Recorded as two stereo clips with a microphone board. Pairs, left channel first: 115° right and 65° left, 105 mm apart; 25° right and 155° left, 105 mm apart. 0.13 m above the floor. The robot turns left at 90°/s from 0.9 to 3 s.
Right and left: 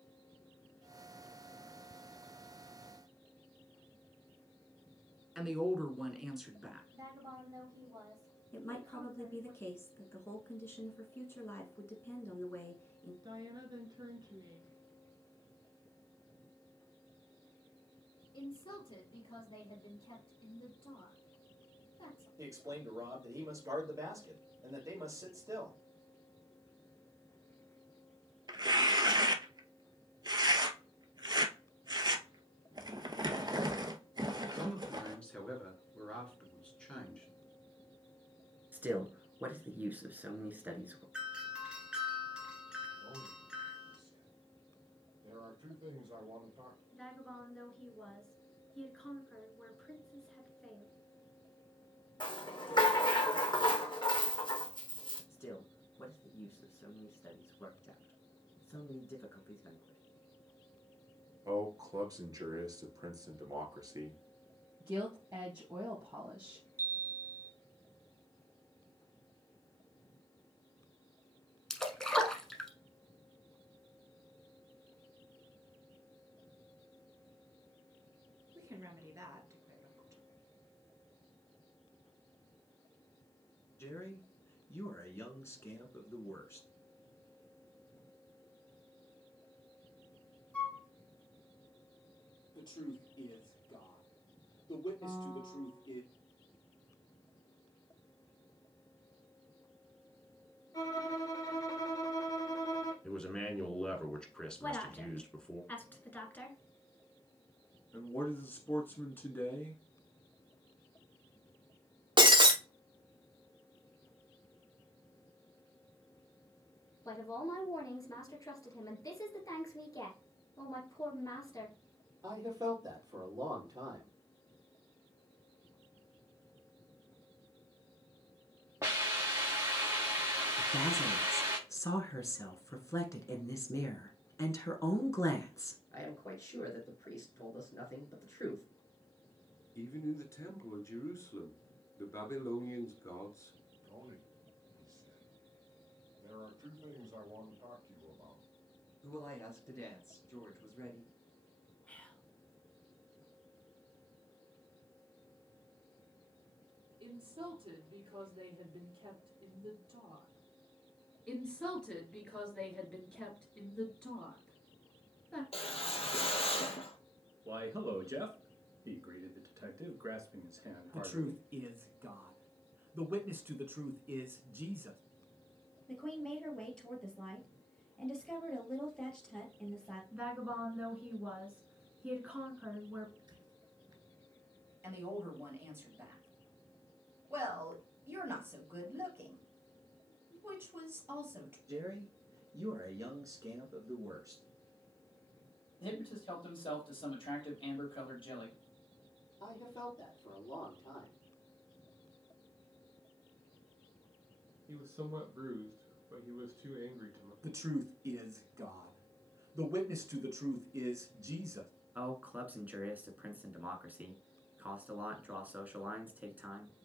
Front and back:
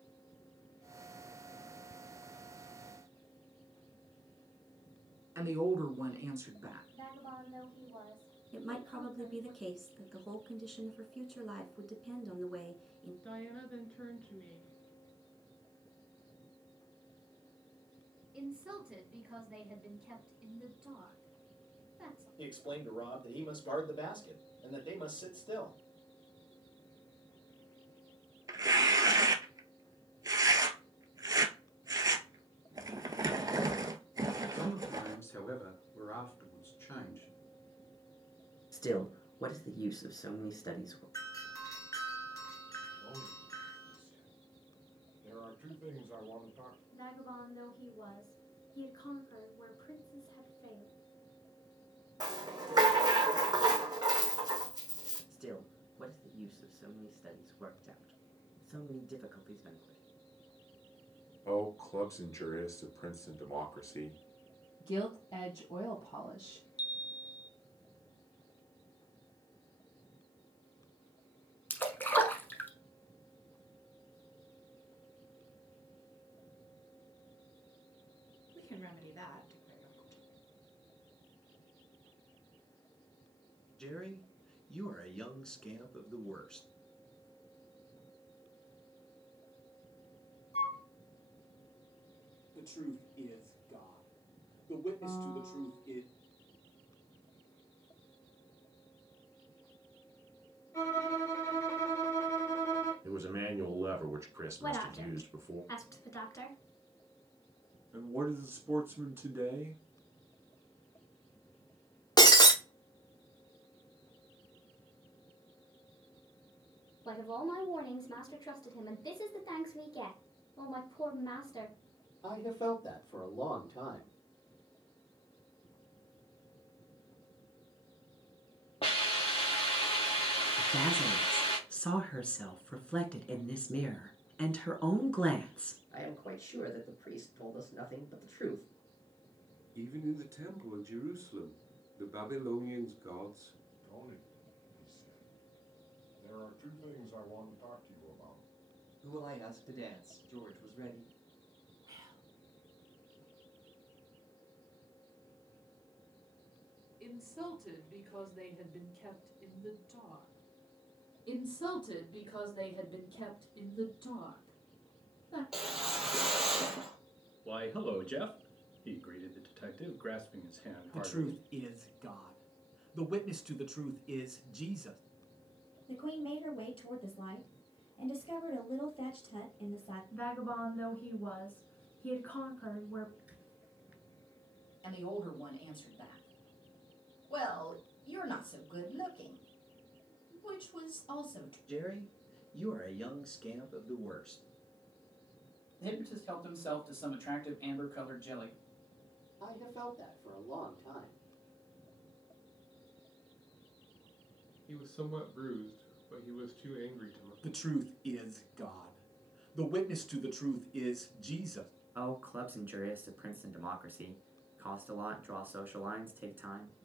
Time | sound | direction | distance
5.3 | a woman speaking | 150° left | 1.4 m
6.9 | a woman speaking | 10° left | 3.5 m
8.5 | a woman speaking | 110° right | 1.4 m
13.2 | a woman speaking | 55° left | 1.7 m
18.3 | a woman speaking | 120° right | 2.5 m
22.4 | a man speaking | 10° left | 3 m
28.5 | tearing paper | 110° left | 0.6 m
34.5 | a man speaking | 45° right | 1.9 m
38.7 | a man speaking | 5° left | 1.4 m
41.1 | a doorbell | 10° right | 1.7 m
43.0 | a man speaking | 90° left | 2 m
46.9 | a woman speaking | 30° right | 1.7 m
52.2 | a rattle | 150° right | 1.5 m
55.3 | a man speaking | 125° right | 1.1 m
61.5 | a man speaking | 30° left | 1.7 m
64.8 | a woman speaking | 10° left | 2.5 m
66.8 | a chime | 10° left | 0.6 m
71.7 | a splash | 40° right | 0.9 m
78.5 | a woman speaking | 20° left | 1.9 m
83.8 | a man speaking | 95° right | 1.3 m
90.5 | a flute | 35° right | 1.0 m
92.5 | a man speaking | 75° right | 3 m
95.0 | a piano | 35° right | 2 m
100.7 | a violin | 75° right | 1.6 m
103.0 | a man speaking | 175° left | 1.5 m
104.6 | a woman speaking | 55° right | 1.5 m
107.9 | a man speaking | 160° right | 1.1 m
112.2 | breaking glass | 30° left | 1.0 m
117.0 | a woman speaking | 65° right | 2.5 m
122.2 | a man speaking | 25° left | 3 m
128.8 | a hiss | 5° left | 2.5 m
130.6 | a woman speaking | 90° right | 1.2 m
135.9 | a man speaking | 65° right | 2.5 m
139.8 | a man speaking | 155° right | 1.4 m
143.8 | a man speaking | 25° left | 3.5 m
149.0 | a woman speaking | 60° right | 2 m
151.9 | whispering | straight behind | 1.3 m
157.0 | a woman speaking | 65° left | 2.5 m
161.3 | a woman speaking | 35° right | 2.5 m
165.5 | a whoosh | 115° right | 1.3 m
167.4 | a man speaking | 50° left | 1.6 m
170.9 | a man speaking | 80° left | 1.1 m
175.9 | a woman speaking | 30° right | 2.5 m
180.1 | a woman speaking | 15° left | 1.1 m
183.2 | a squeak | 90° left | 0.7 m
184.8 | a woman speaking | 5° left | 3 m
191.7 | a man speaking | 60° left | 1.6 m
195.8 | a man speaking | 80° right | 3 m
199.4 | a man speaking | 70° right | 3 m
204.7 | a man speaking | 55° left | 1.2 m
207.4 | a man speaking | 65° left | 1.4 m
211.9 | a man speaking | 115° left | 1.2 m